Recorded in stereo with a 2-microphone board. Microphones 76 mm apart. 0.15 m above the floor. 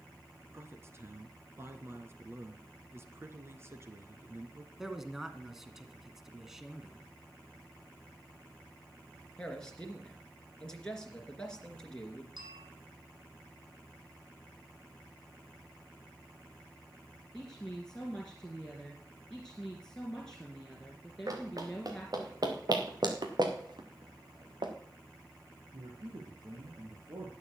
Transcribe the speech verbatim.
Prophetstown, five miles below, is prettily situated in an open... There was not enough certificates to be ashamed of. Harris didn't know, and suggested that the best thing to do would... Each needs so much to the other, each needs so much from the other, that there can be no happy... You repeated the thing in the fourth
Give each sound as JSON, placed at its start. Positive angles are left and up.
{"t": 0.5, "sound": "a man speaking", "side_deg": -35, "distance_m": 1.7}
{"t": 4.8, "sound": "a man speaking", "side_deg": -5, "distance_m": 1.3}
{"t": 9.4, "sound": "a man speaking", "side_deg": 10, "distance_m": 2.5}
{"t": 12.4, "sound": "a bell", "side_deg": -75, "distance_m": 3.5}
{"t": 17.3, "sound": "a woman speaking", "side_deg": 10, "distance_m": 2.0}
{"t": 21.3, "sound": "running footsteps", "side_deg": -50, "distance_m": 3.5}
{"t": 25.7, "sound": "a man speaking", "side_deg": -60, "distance_m": 3.0}